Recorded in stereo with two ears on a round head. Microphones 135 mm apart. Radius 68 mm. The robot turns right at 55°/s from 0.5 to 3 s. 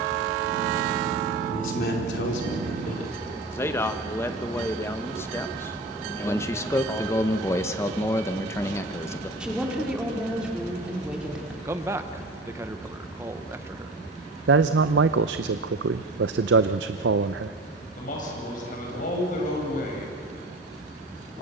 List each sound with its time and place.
1.5 s a man speaking: 45° left, 4.5 m; by 3.3 s 130° left, 4.5 m
3.5 s a man speaking: 15° left (ahead or behind), 1.3 m
6.2 s a man speaking: 15° left (ahead or behind), 1.1 m
9.4 s a woman speaking: 5° right (ahead or behind), 3 m
11.7 s a man speaking: 15° right (ahead or behind), 1.3 m
14.5 s a man speaking: 85° right, 0.6 m
18.0 s a man speaking: 55° left (ahead or behind), 6.5 m